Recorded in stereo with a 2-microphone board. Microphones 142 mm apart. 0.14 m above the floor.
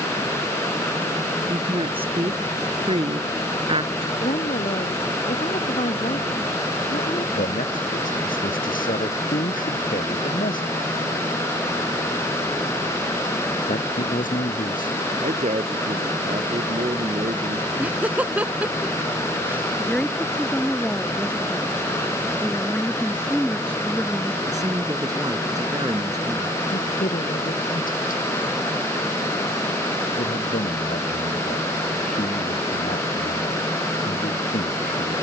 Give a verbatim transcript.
You can't speak, breathe, act, or live without the vibration. The next business is to settle who should carry the message. But it was no use. My dad just added more and more Gary pictures on the wall with the book. They remind him too much of the life. It seems like his life is a very nice one. And bitterly repentant. It had been a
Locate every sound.
1.5 s a woman speaking: 40° right (ahead or behind)
4.2 s a woman speaking: 60° left (ahead or behind)
7.3 s a man speaking: 80° left
13.7 s a man speaking: 75° left (ahead or behind)
15.2 s a man speaking: 60° right (ahead or behind)
17.8 s laughter: 10° right (ahead or behind)
19.8 s a woman speaking: 5° left (ahead or behind)
24.5 s a man speaking: 25° right (ahead or behind)
26.7 s a woman speaking: 75° left (ahead or behind)
30.2 s a man speaking: 85° left